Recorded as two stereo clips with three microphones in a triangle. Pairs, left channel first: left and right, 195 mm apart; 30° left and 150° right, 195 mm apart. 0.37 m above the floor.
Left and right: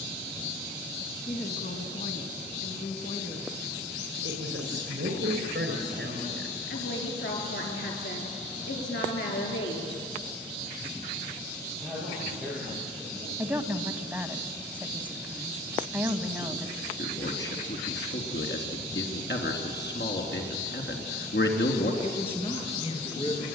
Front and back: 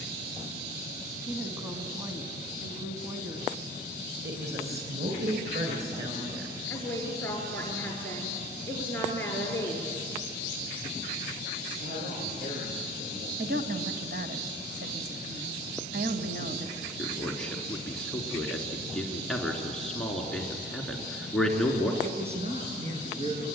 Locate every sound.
1.2 s a woman speaking: 135° left, 3 m
4.2 s a woman speaking: 115° right, 4 m
6.7 s a woman speaking: 110° left, 6.5 m
11.8 s a man speaking: 175° left, 10 m
13.4 s a woman speaking: 170° right, 2 m
16.8 s a man speaking: 115° left, 4 m
22.0 s a woman speaking: 150° left, 6.5 m